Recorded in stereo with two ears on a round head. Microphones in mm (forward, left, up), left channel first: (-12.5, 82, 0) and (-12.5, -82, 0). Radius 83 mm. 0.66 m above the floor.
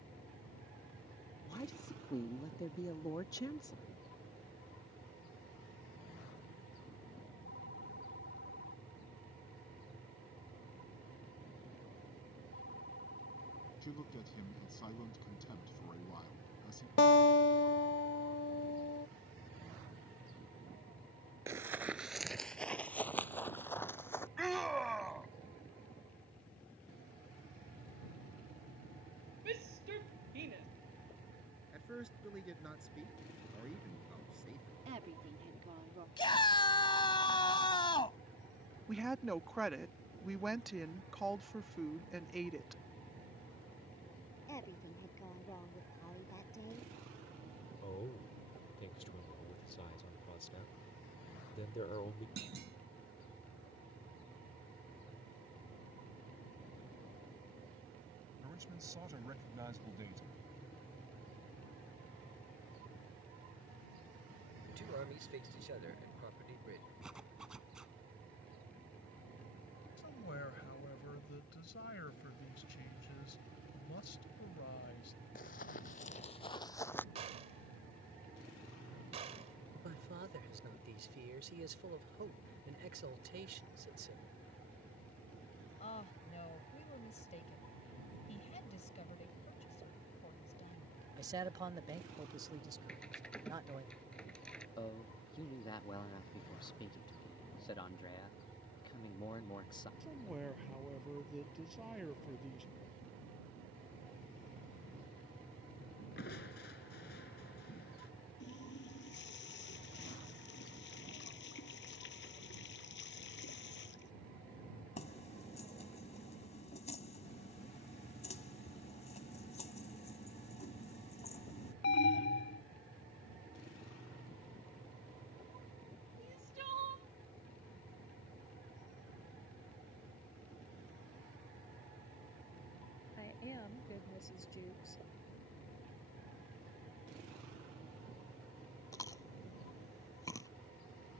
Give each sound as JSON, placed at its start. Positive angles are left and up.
{"t": 1.4, "sound": "a woman speaking", "side_deg": 20}
{"t": 7.3, "sound": "a phone ringing", "side_deg": 60}
{"t": 13.8, "sound": "a man speaking", "side_deg": 25}
{"t": 17.0, "sound": "a guitar", "side_deg": 65}
{"t": 21.5, "sound": "running footsteps", "side_deg": -15}
{"t": 24.4, "sound": "a scream", "side_deg": 0}
{"t": 29.4, "sound": "a shout", "side_deg": -65}
{"t": 31.7, "sound": "a man speaking", "side_deg": -5}
{"t": 34.9, "sound": "a woman speaking", "side_deg": -35}
{"t": 36.2, "sound": "a scream", "side_deg": 25}
{"t": 38.9, "sound": "a woman speaking", "side_deg": 0}
{"t": 44.5, "sound": "a woman speaking", "side_deg": 15}
{"t": 47.8, "sound": "a man speaking", "side_deg": 30}
{"t": 52.4, "sound": "a clunk", "side_deg": -65}
{"t": 58.4, "sound": "a man speaking", "side_deg": -20}
{"t": 64.7, "sound": "a man speaking", "side_deg": -75}
{"t": 67.0, "sound": "a zipper", "side_deg": -5}
{"t": 70.0, "sound": "a man speaking", "side_deg": 70}
{"t": 75.3, "sound": "running footsteps", "side_deg": 50}
{"t": 77.2, "sound": "a gunshot", "side_deg": -40}
{"t": 79.7, "sound": "a man speaking", "side_deg": -55}
{"t": 85.8, "sound": "a woman speaking", "side_deg": 40}
{"t": 91.2, "sound": "a man speaking", "side_deg": -20}
{"t": 92.9, "sound": "typing on a keyboard", "side_deg": 5}
{"t": 94.8, "sound": "a man speaking", "side_deg": 25}
{"t": 100.0, "sound": "a man speaking", "side_deg": -5}
{"t": 106.2, "sound": "crushing", "side_deg": 60}
{"t": 108.4, "sound": "a running tap", "side_deg": 70}
{"t": 115.0, "sound": "keys jangling", "side_deg": 40}
{"t": 121.8, "sound": "an alarm", "side_deg": 65}
{"t": 126.2, "sound": "crying", "side_deg": -40}
{"t": 133.2, "sound": "a woman speaking", "side_deg": 20}
{"t": 138.9, "sound": "chewing", "side_deg": 20}